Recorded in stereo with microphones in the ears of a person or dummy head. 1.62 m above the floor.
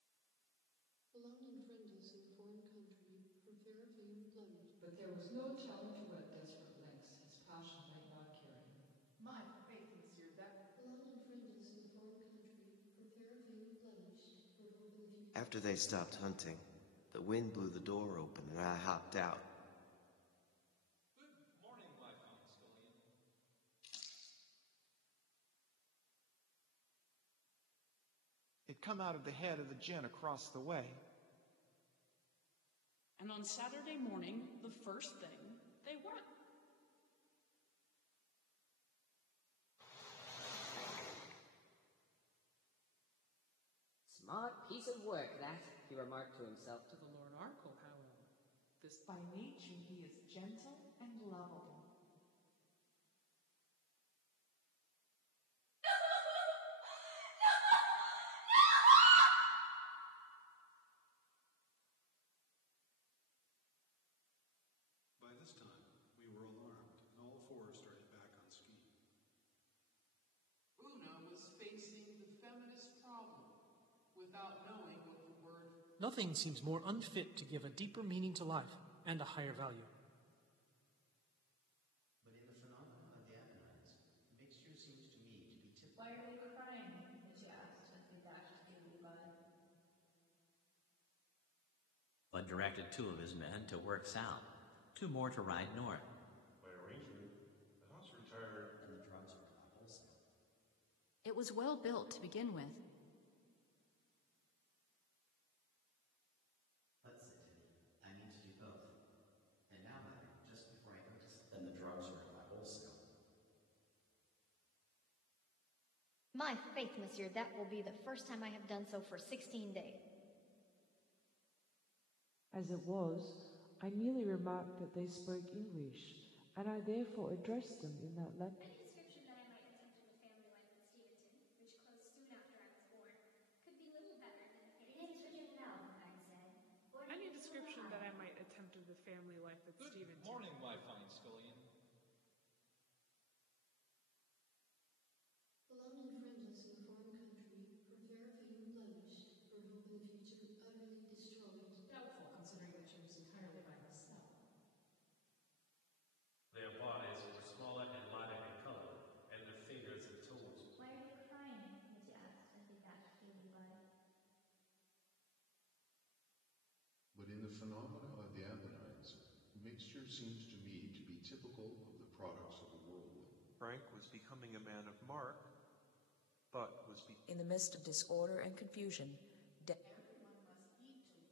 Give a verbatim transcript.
Alone and friendless in a foreign country, for fear of being blamed. But there was no telling to what desperate lengths his passion might not carry. My faith, monsieur, that... Alone and friendless in a foreign country, for fear of being blemished, for hope in the future. After they stopped hunting, the wind blew the door open and I hopped out. Good morning, my fine scullion. It come out of the head of the gin across the way. And on Saturday morning, the first thing, they went. Smart piece of work, that, he remarked to himself. To the Lord Arkell, however, this by nature he is gentle and lovable. By this time, we were alarmed, and all four started back on ski. Una was facing the feminist problem, without knowing what the word... Nothing seems more unfit to give a deeper meaning to life and a higher value. But in the phenomenon of the Ammonites, mixture seems to me to be typical. Why are they crying? As you asked, I think that's given by... Bud directed two of his men to work south. Two more to ride north. By arrangement, the house retired and the drugs were caught also. It was well built to begin with. Let's sit. I need to do both. And now, mother, just before I go to sleep, then the drugs were caught wholesale. My faith, monsieur, that will be the first time I have done so for sixteen days. As it was, I merely remarked that they spoke English, and I therefore addressed them in that language. Any description that I might attempt of a family life in Steventon, which closed soon after I was born, could be little better than it is written now, I'd say. Any description that I might attempt of the family life at Steventon. Good morning, my fine scullion. Alone and friendless in a foreign country, for fear of being blemished, for hope in the future utterly destroyed. Doubtful, considering that she was entirely by herself. Their bodies were smaller and lighter in color, and their fingers and toes. Why are you crying? She asked, I think that's really by. But in the phenomena of the Ammonites, mixture seems to me to be typical of the products of the whirlwind. Frank was becoming a man of mark, but was be- In the midst of disorder and confusion, de-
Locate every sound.
1.1 s a woman speaking: 30° right (ahead or behind), 5.5 m
4.8 s a woman speaking: 50° right (ahead or behind), 6 m
9.2 s a woman speaking: 55° right (ahead or behind), 3.5 m
10.8 s a woman speaking: 45° left (ahead or behind), 6.5 m
15.3 s a man speaking: 60° left (ahead or behind), 0.9 m
21.2 s a man speaking: 60° right (ahead or behind), 4.5 m
23.8 s crumpling: 25° left (ahead or behind), 2 m
28.7 s a man speaking: 25° right (ahead or behind), 0.5 m
33.2 s a woman speaking: 45° left (ahead or behind), 1.6 m
39.8 s a whoosh: 10° left (ahead or behind), 0.8 m
44.1 s a man speaking: 20° left (ahead or behind), 1.0 m
46.9 s a woman speaking: 60° right (ahead or behind), 1.1 m
49.1 s a woman speaking: 25° left (ahead or behind), 1.7 m
55.8 s a scream: 40° right (ahead or behind), 1.4 m
65.2 s a man speaking: 80° left, 2.5 m
70.8 s a woman speaking: 15° right (ahead or behind), 5 m
76.0 s a man speaking: 25° right (ahead or behind), 0.8 m
82.2 s a man speaking: 80° right, 6.5 m
86.0 s a woman speaking: 20° right (ahead or behind), 7.5 m
92.3 s a man speaking: 65° left (ahead or behind), 0.9 m
96.6 s a man speaking: centre (ahead or behind), 5.5 m
98.8 s a man speaking: 60° left (ahead or behind), 4.5 m
101.2 s a woman speaking: 75° left (ahead or behind), 0.8 m
107.0 s a man speaking: 60° right (ahead or behind), 10 m
111.5 s a man speaking: 75° right (ahead or behind), 7.5 m
116.3 s a woman speaking: 5° left (ahead or behind), 1.8 m
122.5 s a woman speaking: 5° right (ahead or behind), 0.6 m
128.6 s a woman speaking: 45° left (ahead or behind), 4.5 m
134.9 s a woman speaking: 55° right (ahead or behind), 7.5 m
137.1 s a woman speaking: 45° right (ahead or behind), 0.9 m
139.8 s a man speaking: 40° right (ahead or behind), 2.5 m
145.7 s a woman speaking: 65° right (ahead or behind), 5.5 m
151.9 s a woman speaking: 45° left (ahead or behind), 6 m
156.5 s a man speaking: 70° left (ahead or behind), 8 m
160.8 s a woman speaking: 70° right (ahead or behind), 2.5 m
167.1 s a man speaking: 25° right (ahead or behind), 3.5 m
173.6 s a man speaking: 15° right (ahead or behind), 1.0 m
177.3 s a woman speaking: 70° left (ahead or behind), 0.7 m
179.8 s a woman speaking: 5° left (ahead or behind), 10 m